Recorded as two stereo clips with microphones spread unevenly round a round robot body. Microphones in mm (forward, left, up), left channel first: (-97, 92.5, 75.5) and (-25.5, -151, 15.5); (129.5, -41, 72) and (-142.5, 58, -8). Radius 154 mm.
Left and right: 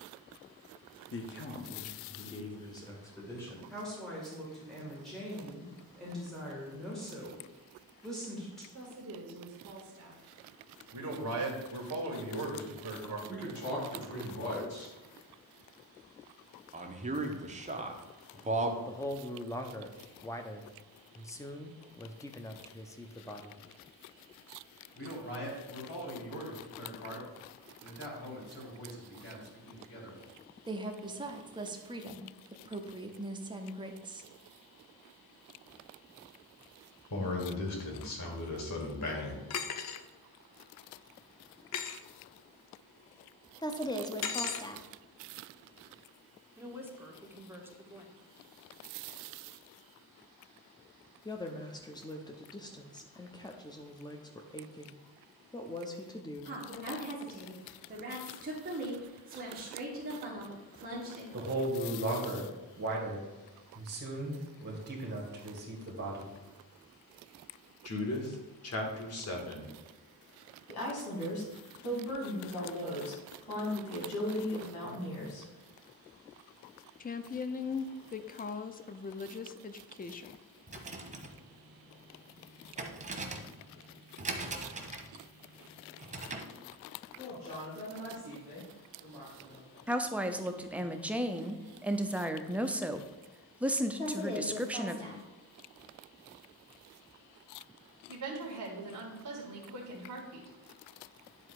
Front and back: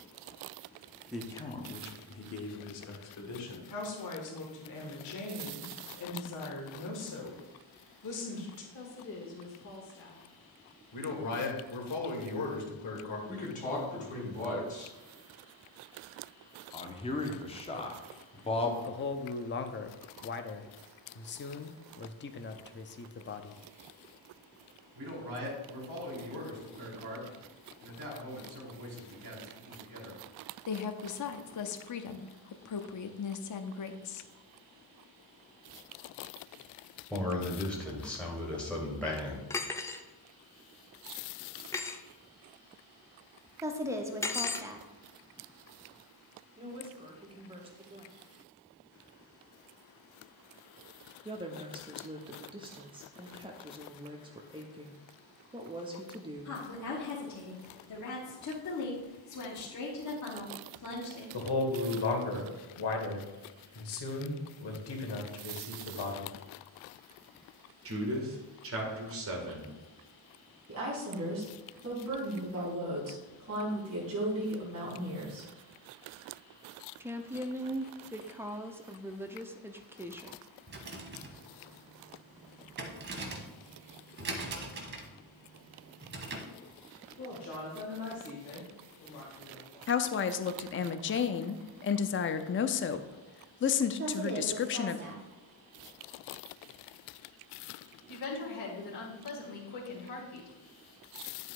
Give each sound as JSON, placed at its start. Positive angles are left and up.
{"t": 1.1, "sound": "a man speaking", "azimuth_deg": 105, "distance_m": 0.9}
{"t": 3.7, "sound": "a woman speaking", "azimuth_deg": 10, "distance_m": 2.0}
{"t": 8.7, "sound": "a woman speaking", "azimuth_deg": -75, "distance_m": 1.7}
{"t": 10.9, "sound": "a man speaking", "azimuth_deg": -55, "distance_m": 2.0}
{"t": 13.3, "sound": "a man speaking", "azimuth_deg": 50, "distance_m": 4.5}
{"t": 16.7, "sound": "a man speaking", "azimuth_deg": -100, "distance_m": 1.3}
{"t": 18.9, "sound": "a man speaking", "azimuth_deg": 10, "distance_m": 0.7}
{"t": 24.9, "sound": "a man speaking", "azimuth_deg": 145, "distance_m": 4.5}
{"t": 30.7, "sound": "a woman speaking", "azimuth_deg": -30, "distance_m": 0.9}
{"t": 37.1, "sound": "a man speaking", "azimuth_deg": 70, "distance_m": 2.0}
{"t": 39.5, "sound": "cutlery clinking", "azimuth_deg": 65, "distance_m": 0.6}
{"t": 43.6, "sound": "a woman speaking", "azimuth_deg": -170, "distance_m": 1.0}
{"t": 46.6, "sound": "a woman speaking", "azimuth_deg": -145, "distance_m": 1.5}
{"t": 51.2, "sound": "a woman speaking", "azimuth_deg": -170, "distance_m": 0.8}
{"t": 56.5, "sound": "a woman speaking", "azimuth_deg": -50, "distance_m": 1.6}
{"t": 61.3, "sound": "a man speaking", "azimuth_deg": -25, "distance_m": 2.5}
{"t": 67.8, "sound": "a man speaking", "azimuth_deg": 135, "distance_m": 2.5}
{"t": 70.7, "sound": "a woman speaking", "azimuth_deg": 120, "distance_m": 4.5}
{"t": 77.0, "sound": "a woman speaking", "azimuth_deg": 155, "distance_m": 0.6}
{"t": 80.7, "sound": "a rattle", "azimuth_deg": -140, "distance_m": 1.2}
{"t": 87.2, "sound": "a woman speaking", "azimuth_deg": 40, "distance_m": 3.5}
{"t": 89.9, "sound": "a woman speaking", "azimuth_deg": -40, "distance_m": 0.6}
{"t": 94.0, "sound": "a woman speaking", "azimuth_deg": -175, "distance_m": 1.9}
{"t": 98.1, "sound": "a woman speaking", "azimuth_deg": -55, "distance_m": 2.5}